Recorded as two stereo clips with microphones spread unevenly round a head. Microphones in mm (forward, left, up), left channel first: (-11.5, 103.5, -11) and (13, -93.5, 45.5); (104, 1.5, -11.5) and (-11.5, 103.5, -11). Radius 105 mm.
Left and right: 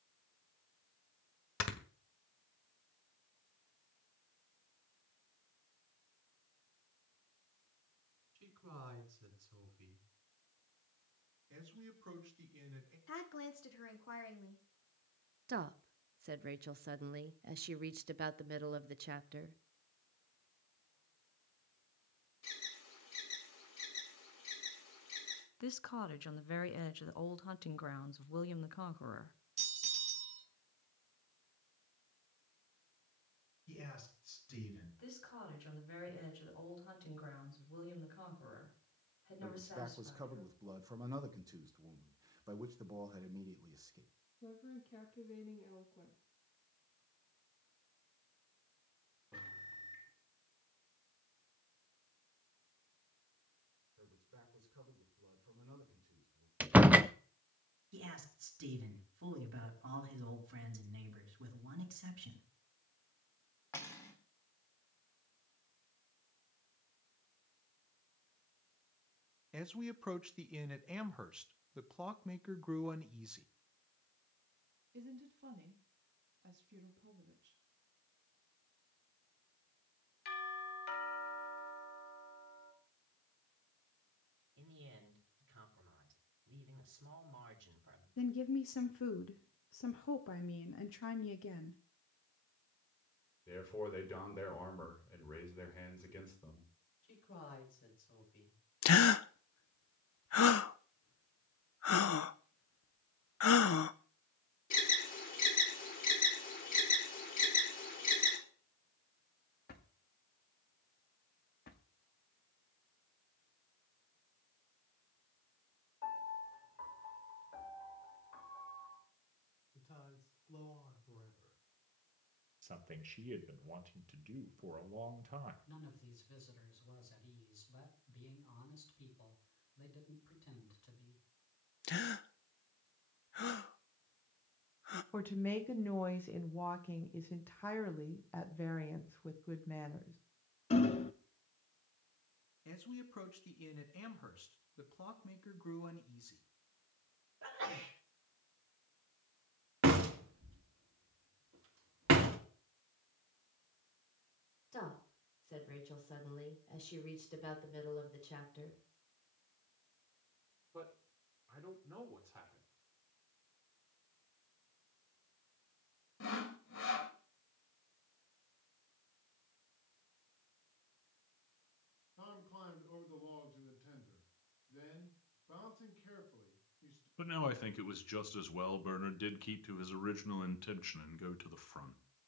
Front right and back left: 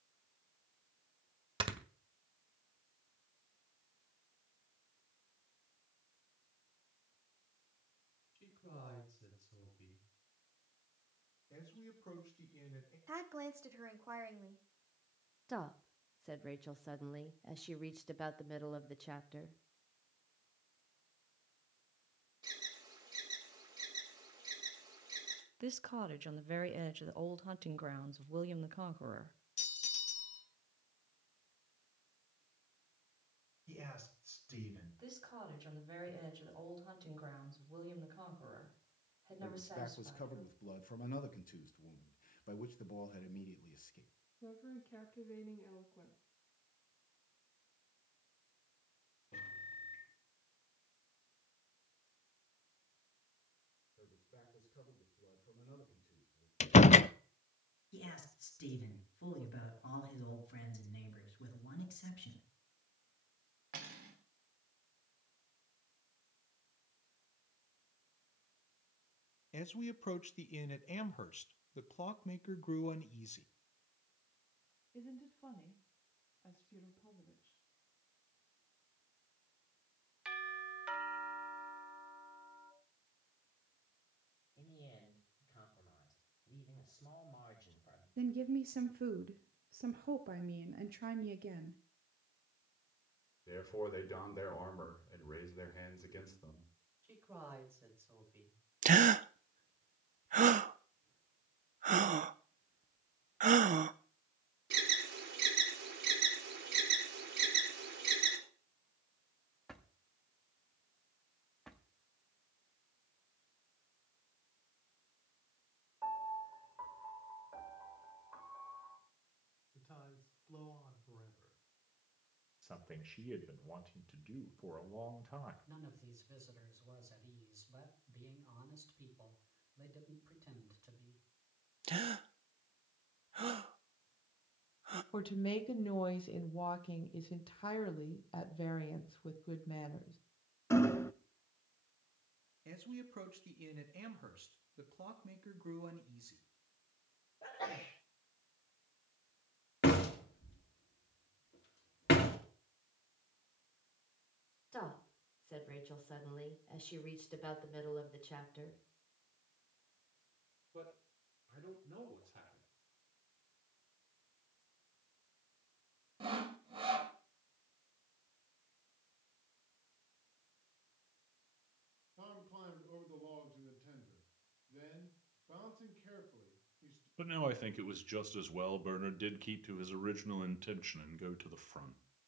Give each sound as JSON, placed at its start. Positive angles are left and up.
{"t": 1.6, "sound": "snoring", "azimuth_deg": 105, "distance_m": 1.7}
{"t": 8.3, "sound": "a man speaking", "azimuth_deg": -90, "distance_m": 6.5}
{"t": 11.5, "sound": "a man speaking", "azimuth_deg": -115, "distance_m": 4.5}
{"t": 13.1, "sound": "a woman speaking", "azimuth_deg": 65, "distance_m": 3.0}
{"t": 15.5, "sound": "a woman speaking", "azimuth_deg": -130, "distance_m": 0.5}
{"t": 22.4, "sound": "an alarm", "azimuth_deg": 75, "distance_m": 5.0}
{"t": 25.6, "sound": "a woman speaking", "azimuth_deg": 95, "distance_m": 0.6}
{"t": 29.6, "sound": "a bell", "azimuth_deg": -65, "distance_m": 1.0}
{"t": 33.7, "sound": "a man speaking", "azimuth_deg": 65, "distance_m": 9.5}
{"t": 35.0, "sound": "a woman speaking", "azimuth_deg": 75, "distance_m": 8.0}
{"t": 39.4, "sound": "a man speaking", "azimuth_deg": -10, "distance_m": 1.7}
{"t": 44.4, "sound": "a woman speaking", "azimuth_deg": 35, "distance_m": 3.0}
{"t": 49.3, "sound": "a microwave", "azimuth_deg": 0, "distance_m": 3.5}
{"t": 54.0, "sound": "a man speaking", "azimuth_deg": -100, "distance_m": 7.5}
{"t": 56.6, "sound": "a door slam", "azimuth_deg": -15, "distance_m": 0.5}
{"t": 57.9, "sound": "a man speaking", "azimuth_deg": -60, "distance_m": 4.0}
{"t": 63.7, "sound": "cutlery clinking", "azimuth_deg": 180, "distance_m": 2.5}
{"t": 69.5, "sound": "a man speaking", "azimuth_deg": -5, "distance_m": 1.0}
{"t": 74.9, "sound": "a woman speaking", "azimuth_deg": -125, "distance_m": 3.5}
{"t": 80.2, "sound": "a doorbell", "azimuth_deg": 55, "distance_m": 5.5}
{"t": 84.5, "sound": "a man speaking", "azimuth_deg": -115, "distance_m": 7.0}
{"t": 88.2, "sound": "a woman speaking", "azimuth_deg": 115, "distance_m": 1.0}
{"t": 93.5, "sound": "a man speaking", "azimuth_deg": 25, "distance_m": 7.5}
{"t": 97.0, "sound": "a man speaking", "azimuth_deg": 65, "distance_m": 8.5}
{"t": 98.8, "sound": "a gasp", "azimuth_deg": 120, "distance_m": 0.7}
{"t": 104.7, "sound": "an alarm", "azimuth_deg": 145, "distance_m": 5.0}
{"t": 109.7, "sound": "a drawer", "azimuth_deg": 45, "distance_m": 1.8}
{"t": 116.0, "sound": "a piano", "azimuth_deg": 65, "distance_m": 8.0}
{"t": 119.7, "sound": "a man speaking", "azimuth_deg": 40, "distance_m": 6.0}
{"t": 122.6, "sound": "a man speaking", "azimuth_deg": -135, "distance_m": 1.7}
{"t": 125.7, "sound": "a man speaking", "azimuth_deg": 70, "distance_m": 6.0}
{"t": 131.8, "sound": "a gasp", "azimuth_deg": 125, "distance_m": 0.7}
{"t": 135.1, "sound": "a woman speaking", "azimuth_deg": 15, "distance_m": 1.6}
{"t": 140.7, "sound": "hammering", "azimuth_deg": 30, "distance_m": 0.8}
{"t": 142.7, "sound": "a man speaking", "azimuth_deg": 120, "distance_m": 2.0}
{"t": 147.4, "sound": "a sneeze", "azimuth_deg": -115, "distance_m": 5.5}
{"t": 149.8, "sound": "a door slam", "azimuth_deg": -75, "distance_m": 2.5}
{"t": 154.7, "sound": "a woman speaking", "azimuth_deg": 40, "distance_m": 7.0}
{"t": 160.7, "sound": "a man speaking", "azimuth_deg": -165, "distance_m": 6.5}
{"t": 166.2, "sound": "sawing", "azimuth_deg": 110, "distance_m": 1.7}
{"t": 172.2, "sound": "a man speaking", "azimuth_deg": 105, "distance_m": 4.0}
{"t": 177.2, "sound": "a man speaking", "azimuth_deg": 100, "distance_m": 1.6}